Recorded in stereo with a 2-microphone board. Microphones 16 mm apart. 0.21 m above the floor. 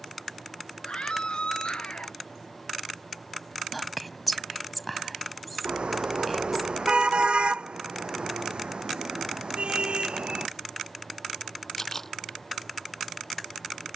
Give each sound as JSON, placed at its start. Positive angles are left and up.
{"t": 0.8, "sound": "a scream", "side_deg": 65}
{"t": 3.7, "sound": "whispering", "side_deg": 5}
{"t": 5.7, "sound": "a car horn", "side_deg": -75}
{"t": 11.8, "sound": "a camera shutter", "side_deg": 20}